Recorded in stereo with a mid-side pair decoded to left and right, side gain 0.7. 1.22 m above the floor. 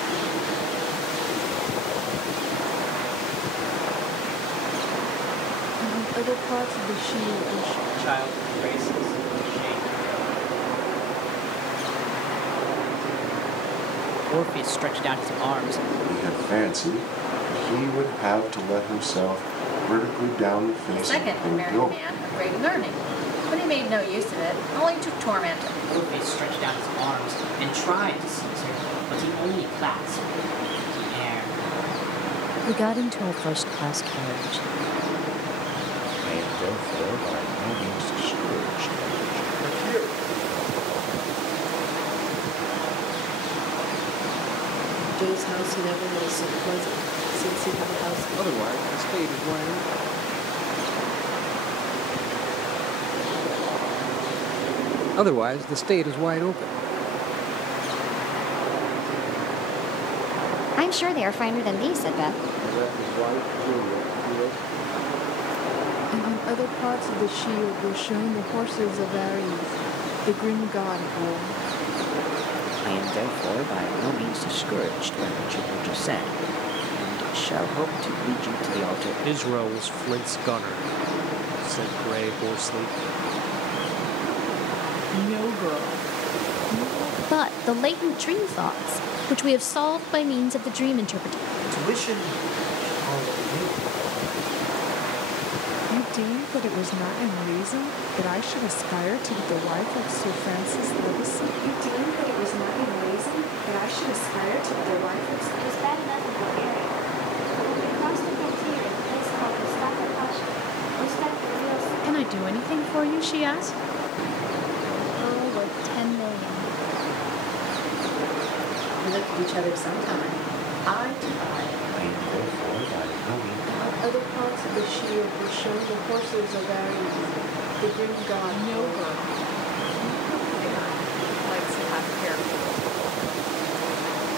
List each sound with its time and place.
5.8 s a woman speaking: 10° right, 1.9 m; by 7.8 s 35° left, 1.8 m
7.9 s a man speaking: 35° right, 7 m
14.3 s a man speaking: 20° right, 0.7 m
16.1 s a man speaking: 20° right, 7 m
20.9 s a woman speaking: 5° right, 6 m
25.9 s a man speaking: 55° right, 8 m
32.7 s a woman speaking: 10° left, 0.5 m
36.2 s a man speaking: 10° left, 3 m
39.6 s a man speaking: 5° right, 4.5 m
45.2 s a woman speaking: 20° right, 4.5 m
48.4 s a man speaking: 20° left, 1.9 m
55.2 s a man speaking: 35° right, 0.6 m
60.8 s a woman speaking: 25° left, 1.5 m
62.6 s a man speaking: 65° right, 2.5 m
66.1 s a woman speaking: 45° left, 0.7 m
72.8 s a man speaking: 5° right, 1.4 m
79.2 s a man speaking: 50° right, 0.5 m
85.1 s a woman speaking: 25° right, 1.7 m
87.3 s a woman speaking: 50° left, 0.9 m
91.5 s a man speaking: 45° right, 6 m
95.9 s a woman speaking: 65° left, 0.9 m
101.6 s a woman speaking: 60° right, 10 m
105.6 s a woman speaking: 50° right, 9 m
112.0 s a woman speaking: 30° left, 1.4 m
115.0 s a woman speaking: 65° left, 1.1 m
119.0 s a woman speaking: 40° right, 7 m
121.9 s a man speaking: 60° right, 7 m
123.7 s a woman speaking: 55° right, 5 m
128.5 s a woman speaking: 35° left, 1.6 m